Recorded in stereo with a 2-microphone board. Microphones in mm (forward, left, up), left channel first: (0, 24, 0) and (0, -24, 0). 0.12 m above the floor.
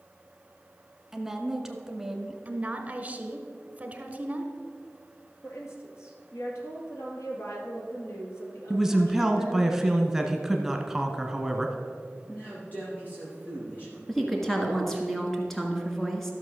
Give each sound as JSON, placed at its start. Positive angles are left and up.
{"t": 1.1, "sound": "a woman speaking", "side_deg": -5, "distance_m": 1.1}
{"t": 2.5, "sound": "a woman speaking", "side_deg": -25, "distance_m": 1.1}
{"t": 5.4, "sound": "a woman speaking", "side_deg": 60, "distance_m": 2.5}
{"t": 8.7, "sound": "a woman speaking", "side_deg": -10, "distance_m": 1.2}
{"t": 12.2, "sound": "a man speaking", "side_deg": 35, "distance_m": 3.5}
{"t": 14.1, "sound": "a woman speaking", "side_deg": 5, "distance_m": 1.7}